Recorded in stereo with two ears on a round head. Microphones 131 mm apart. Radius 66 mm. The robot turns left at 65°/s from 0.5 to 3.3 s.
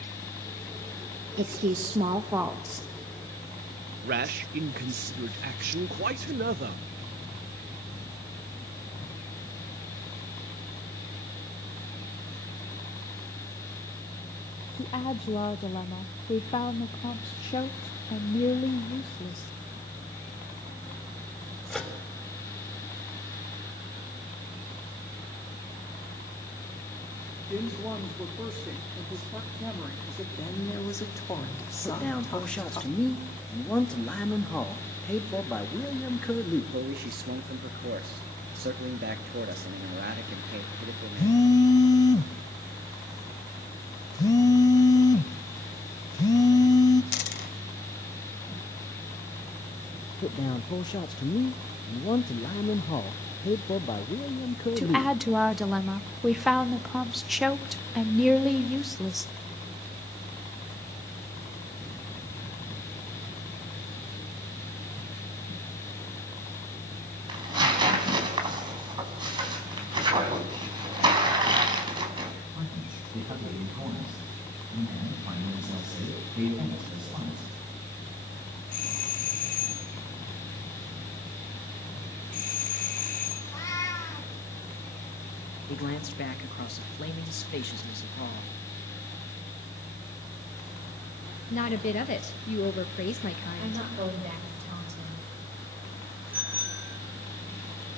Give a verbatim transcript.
Excuse small faults. Rash, inconsiderate action, quite another. To add to our dilemma, we found the clumps choked and nearly useless. Jim's lungs were bursting and his heart hammering as if then there was a torrent of sun. Put down four shots to me and one to Lyman Hall, paid for by William Curlew. Slowly she swung from her course, circling back toward us in an erratic and pitiful manner. Put down four shots to me and one to Lyman Hall, paid for by William Curlew. To add to our dilemma, we found the clumps choked and nearly useless. He glanced back across the flaming spaciousness of Hall. Not a bit of it. You overpraise my kind. I'm not going back to Taunton.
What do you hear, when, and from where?
1.4 s a woman speaking: 100° right, 1.1 m; by 2.9 s 165° left, 1.1 m
4.0 s a man speaking: 70° right (ahead or behind), 0.5 m
14.7 s a woman speaking: 30° left (ahead or behind), 0.7 m
21.7 s a microwave: centre (ahead or behind), 5 m
27.5 s a woman speaking: 5° right (ahead or behind), 2 m
30.4 s a woman speaking: 20° left (ahead or behind), 3 m
31.8 s a man speaking: 5° left (ahead or behind), 2 m
36.7 s a man speaking: 75° right (ahead or behind), 2.0 m
41.2 s a phone buzzing: 25° left (ahead or behind), 0.6 m
47.1 s a dropped coin: 75° left (ahead or behind), 3 m
50.2 s a man speaking: 30° left (ahead or behind), 0.5 m
54.8 s a woman speaking: centre (ahead or behind), 0.9 m
67.3 s tearing paper: 30° right (ahead or behind), 4.5 m
72.5 s a man speaking: 35° right (ahead or behind), 8.5 m
78.7 s a doorbell: 55° left (ahead or behind), 1.8 m
83.5 s a cat meowing: 20° left (ahead or behind), 5 m
85.7 s a man speaking: 75° left (ahead or behind), 1.9 m
91.5 s a woman speaking: 55° left (ahead or behind), 1.0 m
93.6 s a woman speaking: 50° right (ahead or behind), 5.5 m
96.3 s a bicycle bell: 15° right (ahead or behind), 4 m